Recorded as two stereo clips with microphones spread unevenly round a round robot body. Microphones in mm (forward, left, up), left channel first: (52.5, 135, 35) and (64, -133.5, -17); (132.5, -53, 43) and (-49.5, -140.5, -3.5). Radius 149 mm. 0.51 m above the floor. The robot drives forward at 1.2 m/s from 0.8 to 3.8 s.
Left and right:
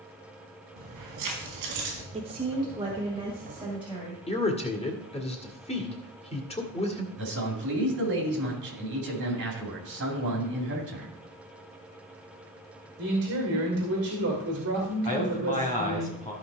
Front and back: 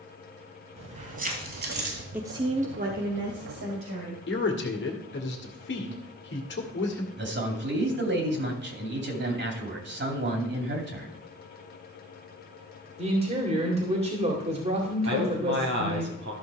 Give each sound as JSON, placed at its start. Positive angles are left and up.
{"t": 0.8, "sound": "keys jangling", "azimuth_deg": -95, "distance_m": 2.5}
{"t": 2.1, "sound": "a woman speaking", "azimuth_deg": -100, "distance_m": 0.9}
{"t": 4.3, "sound": "a man speaking", "azimuth_deg": 20, "distance_m": 1.9}
{"t": 7.2, "sound": "a man speaking", "azimuth_deg": -135, "distance_m": 2.5}
{"t": 13.0, "sound": "a man speaking", "azimuth_deg": -115, "distance_m": 2.5}
{"t": 15.1, "sound": "a man speaking", "azimuth_deg": 165, "distance_m": 2.5}